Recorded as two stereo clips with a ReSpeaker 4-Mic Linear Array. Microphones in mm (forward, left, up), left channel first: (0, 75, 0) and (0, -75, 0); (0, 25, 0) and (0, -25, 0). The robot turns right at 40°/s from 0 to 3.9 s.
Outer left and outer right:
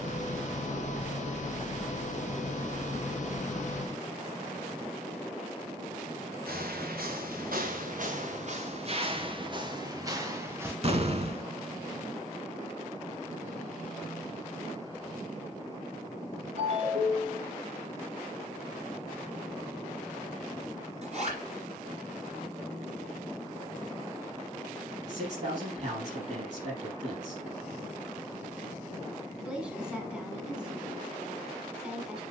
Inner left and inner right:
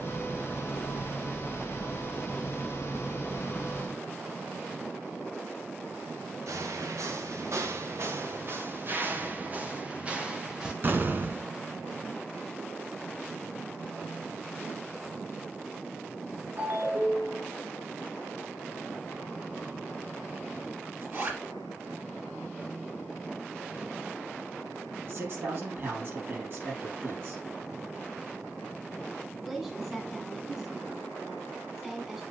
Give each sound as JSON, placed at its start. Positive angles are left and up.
{"t": 6.5, "sound": "footsteps", "side_deg": -85, "distance_m": 1.7}
{"t": 10.8, "sound": "an explosion", "side_deg": -45, "distance_m": 1.0}
{"t": 16.6, "sound": "a ringtone", "side_deg": -45, "distance_m": 1.3}
{"t": 21.0, "sound": "a zipper", "side_deg": -45, "distance_m": 2.0}
{"t": 25.1, "sound": "a man speaking", "side_deg": -50, "distance_m": 5.5}
{"t": 29.4, "sound": "a woman speaking", "side_deg": -5, "distance_m": 1.6}